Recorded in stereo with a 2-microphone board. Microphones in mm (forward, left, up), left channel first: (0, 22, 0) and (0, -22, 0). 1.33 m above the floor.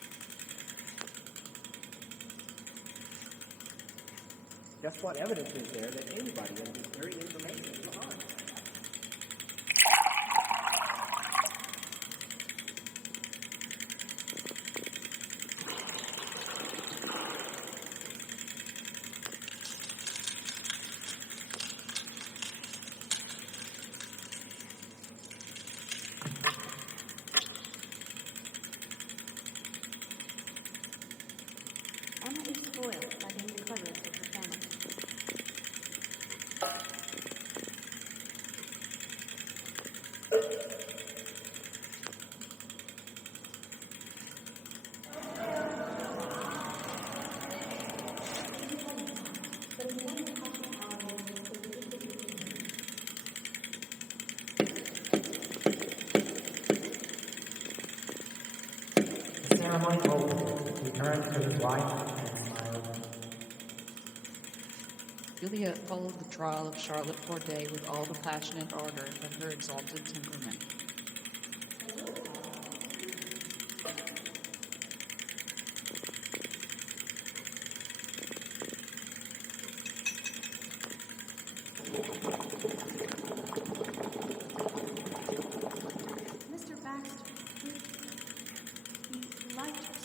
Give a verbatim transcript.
Guess what evidence is there that anybody has this very information is behind? Emma is spoiled by being the cleverest of her family. The ceremony over, he turned to his wife. Juliet followed the trial of Charlotte Corday with all the passionate ardor of her exalted temperament. Mister Baxter, he, he liked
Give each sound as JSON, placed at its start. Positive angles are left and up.
{"t": 4.8, "sound": "a man speaking", "side_deg": 70, "distance_m": 1.1}
{"t": 9.7, "sound": "a splash", "side_deg": -50, "distance_m": 0.7}
{"t": 15.6, "sound": "a splash", "side_deg": 80, "distance_m": 8.0}
{"t": 19.5, "sound": "keys jangling", "side_deg": 15, "distance_m": 4.5}
{"t": 26.2, "sound": "ticking", "side_deg": -50, "distance_m": 1.3}
{"t": 32.2, "sound": "a woman speaking", "side_deg": 25, "distance_m": 2.0}
{"t": 36.6, "sound": "a snare drum", "side_deg": -35, "distance_m": 1.3}
{"t": 40.3, "sound": "a cowbell", "side_deg": 70, "distance_m": 2.0}
{"t": 45.0, "sound": "a sneeze", "side_deg": 15, "distance_m": 9.0}
{"t": 48.5, "sound": "a woman speaking", "side_deg": 0, "distance_m": 5.5}
{"t": 54.6, "sound": "tapping", "side_deg": -15, "distance_m": 0.7}
{"t": 59.4, "sound": "a man speaking", "side_deg": 50, "distance_m": 6.0}
{"t": 65.4, "sound": "a woman speaking", "side_deg": -15, "distance_m": 1.1}
{"t": 71.8, "sound": "a woman speaking", "side_deg": 65, "distance_m": 9.0}
{"t": 73.8, "sound": "a snare drum", "side_deg": -25, "distance_m": 5.0}
{"t": 79.8, "sound": "dishes clattering", "side_deg": 20, "distance_m": 1.6}
{"t": 81.8, "sound": "boiling", "side_deg": 20, "distance_m": 0.7}
{"t": 86.5, "sound": "a woman speaking", "side_deg": 10, "distance_m": 2.5}